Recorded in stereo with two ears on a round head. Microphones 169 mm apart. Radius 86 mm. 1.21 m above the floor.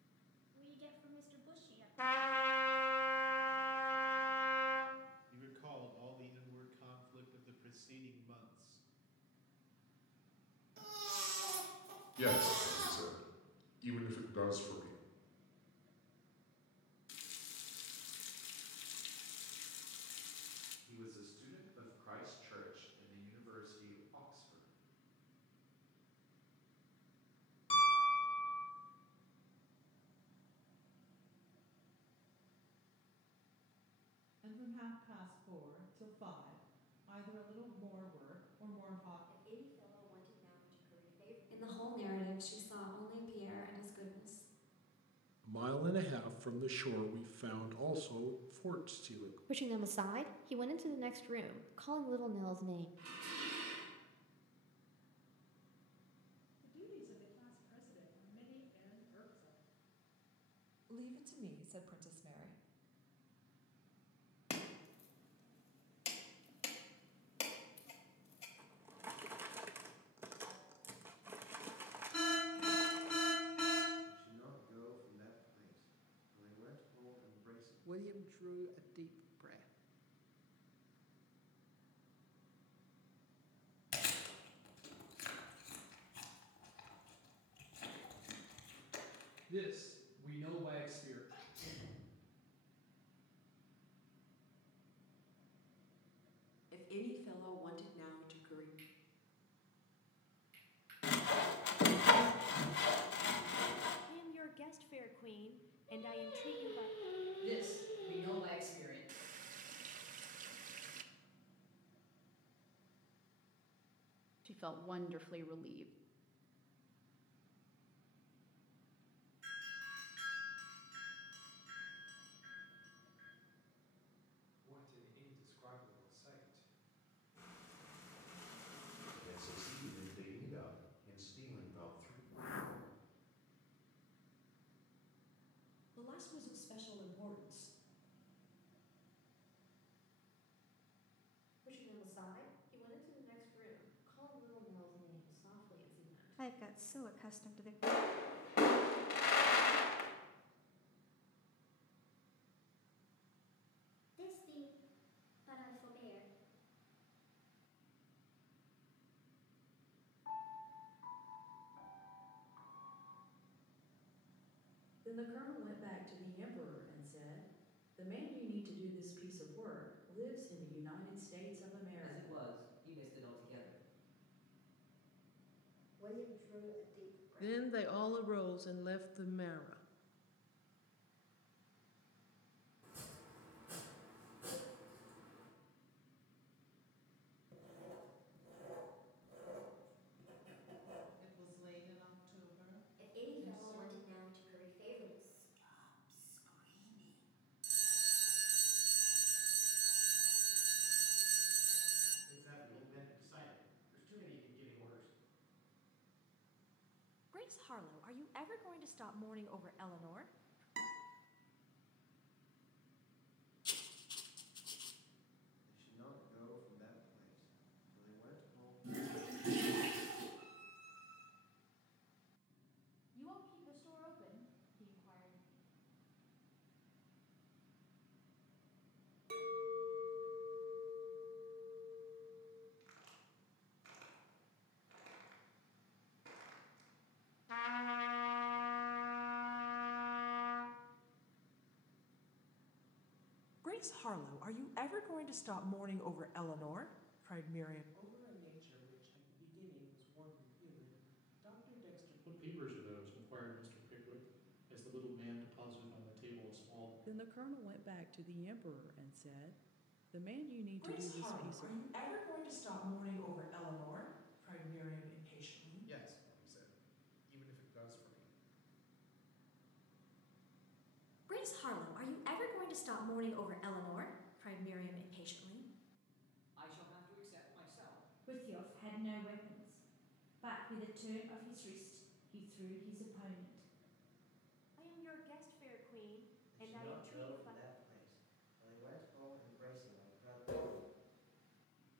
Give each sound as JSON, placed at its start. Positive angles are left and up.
{"t": 0.5, "sound": "a woman speaking", "side_deg": -75, "distance_m": 2.5}
{"t": 2.0, "sound": "a trumpet", "side_deg": 10, "distance_m": 0.9}
{"t": 5.3, "sound": "a man speaking", "side_deg": -40, "distance_m": 1.7}
{"t": 10.8, "sound": "a baby crying", "side_deg": -55, "distance_m": 2.5}
{"t": 12.2, "sound": "a man speaking", "side_deg": 70, "distance_m": 2.5}
{"t": 17.1, "sound": "a running tap", "side_deg": 70, "distance_m": 0.8}
{"t": 20.9, "sound": "a man speaking", "side_deg": -75, "distance_m": 2.5}
{"t": 27.7, "sound": "a piano", "side_deg": 30, "distance_m": 2.5}
{"t": 34.4, "sound": "a woman speaking", "side_deg": -40, "distance_m": 1.3}
{"t": 39.3, "sound": "a woman speaking", "side_deg": -10, "distance_m": 3.5}
{"t": 41.5, "sound": "a woman speaking", "side_deg": 75, "distance_m": 2.5}
{"t": 45.4, "sound": "a man speaking", "side_deg": -80, "distance_m": 0.8}
{"t": 49.5, "sound": "a woman speaking", "side_deg": -35, "distance_m": 0.6}
{"t": 53.0, "sound": "dishes clattering", "side_deg": -85, "distance_m": 2.0}
{"t": 56.6, "sound": "a woman speaking", "side_deg": 65, "distance_m": 1.6}
{"t": 60.9, "sound": "a woman speaking", "side_deg": -25, "distance_m": 0.9}
{"t": 64.5, "sound": "chopping", "side_deg": 30, "distance_m": 1.2}
{"t": 68.6, "sound": "a drawer", "side_deg": -10, "distance_m": 0.5}
{"t": 72.1, "sound": "an alarm", "side_deg": 5, "distance_m": 3.0}
{"t": 74.1, "sound": "a man speaking", "side_deg": -80, "distance_m": 3.0}
{"t": 77.8, "sound": "a woman speaking", "side_deg": -60, "distance_m": 0.7}
{"t": 83.9, "sound": "chewing", "side_deg": 45, "distance_m": 1.6}
{"t": 89.5, "sound": "a man speaking", "side_deg": -55, "distance_m": 1.4}
{"t": 91.3, "sound": "a sneeze", "side_deg": 55, "distance_m": 3.5}
{"t": 96.7, "sound": "a woman speaking", "side_deg": 70, "distance_m": 1.6}
{"t": 98.8, "sound": "cutlery clinking", "side_deg": -55, "distance_m": 4.0}
{"t": 101.0, "sound": "sawing", "side_deg": 60, "distance_m": 0.9}
{"t": 104.1, "sound": "a woman speaking", "side_deg": 35, "distance_m": 0.7}
{"t": 105.9, "sound": "singing", "side_deg": 40, "distance_m": 4.0}
{"t": 107.4, "sound": "a man speaking", "side_deg": -50, "distance_m": 5.5}
{"t": 109.1, "sound": "a running tap", "side_deg": -45, "distance_m": 0.6}
{"t": 114.5, "sound": "a woman speaking", "side_deg": -5, "distance_m": 0.5}
{"t": 119.4, "sound": "a doorbell", "side_deg": -75, "distance_m": 3.5}
{"t": 124.6, "sound": "a man speaking", "side_deg": -20, "distance_m": 4.0}
{"t": 127.3, "sound": "breathing", "side_deg": 15, "distance_m": 1.6}
{"t": 129.2, "sound": "a man speaking", "side_deg": 15, "distance_m": 4.0}
{"t": 132.2, "sound": "a whoosh", "side_deg": 70, "distance_m": 0.7}
{"t": 136.0, "sound": "a woman speaking", "side_deg": 35, "distance_m": 2.5}
{"t": 141.7, "sound": "a woman speaking", "side_deg": 40, "distance_m": 4.0}
{"t": 146.4, "sound": "a woman speaking", "side_deg": 5, "distance_m": 0.7}
{"t": 147.8, "sound": "a pop", "side_deg": 50, "distance_m": 1.4}
{"t": 154.2, "sound": "a woman speaking", "side_deg": 55, "distance_m": 3.0}
{"t": 160.2, "sound": "a piano", "side_deg": 60, "distance_m": 2.0}
{"t": 165.1, "sound": "a woman speaking", "side_deg": -15, "distance_m": 4.5}
{"t": 172.0, "sound": "a man speaking", "side_deg": -85, "distance_m": 4.5}
{"t": 176.0, "sound": "a woman speaking", "side_deg": -15, "distance_m": 4.5}
{"t": 177.4, "sound": "a woman speaking", "side_deg": 55, "distance_m": 0.6}
{"t": 182.8, "sound": "chopping", "side_deg": -10, "distance_m": 2.5}
{"t": 184.5, "sound": "a cowbell", "side_deg": -80, "distance_m": 4.5}
{"t": 187.5, "sound": "writing", "side_deg": -40, "distance_m": 2.5}
{"t": 191.2, "sound": "a woman speaking", "side_deg": -45, "distance_m": 5.5}
{"t": 193.0, "sound": "a woman speaking", "side_deg": -55, "distance_m": 4.5}
{"t": 195.2, "sound": "whispering", "side_deg": -85, "distance_m": 3.0}
{"t": 197.6, "sound": "a bell", "side_deg": -60, "distance_m": 0.9}
{"t": 202.3, "sound": "a man speaking", "side_deg": -85, "distance_m": 5.0}
{"t": 207.3, "sound": "a woman speaking", "side_deg": -5, "distance_m": 0.7}
{"t": 210.8, "sound": "a guitar", "side_deg": -65, "distance_m": 1.7}
{"t": 213.7, "sound": "writing", "side_deg": 25, "distance_m": 0.6}
{"t": 215.7, "sound": "a man speaking", "side_deg": 70, "distance_m": 2.5}
{"t": 218.8, "sound": "a toilet flushing", "side_deg": -80, "distance_m": 4.5}
{"t": 220.4, "sound": "a violin", "side_deg": -85, "distance_m": 4.0}
{"t": 223.1, "sound": "a woman speaking", "side_deg": 10, "distance_m": 1.5}
{"t": 229.3, "sound": "a clink", "side_deg": -50, "distance_m": 1.8}
{"t": 232.8, "sound": "a crack", "side_deg": -75, "distance_m": 2.5}
{"t": 237.5, "sound": "a trumpet", "side_deg": 70, "distance_m": 0.9}
{"t": 243.6, "sound": "a woman speaking", "side_deg": 15, "distance_m": 0.6}
{"t": 247.9, "sound": "a woman speaking", "side_deg": -25, "distance_m": 2.5}
{"t": 252.2, "sound": "a man speaking", "side_deg": -35, "distance_m": 3.0}
{"t": 257.1, "sound": "a woman speaking", "side_deg": -40, "distance_m": 0.5}
{"t": 260.8, "sound": "a woman speaking", "side_deg": 40, "distance_m": 4.0}
{"t": 265.9, "sound": "a man speaking", "side_deg": 65, "distance_m": 1.9}
{"t": 271.3, "sound": "a woman speaking", "side_deg": 60, "distance_m": 1.4}
{"t": 276.6, "sound": "a man speaking", "side_deg": -30, "distance_m": 3.5}
{"t": 278.3, "sound": "a woman speaking", "side_deg": -30, "distance_m": 1.5}
{"t": 284.8, "sound": "a woman speaking", "side_deg": 15, "distance_m": 1.8}
{"t": 286.5, "sound": "a man speaking", "side_deg": -60, "distance_m": 4.5}
{"t": 290.5, "sound": "tapping", "side_deg": 75, "distance_m": 2.5}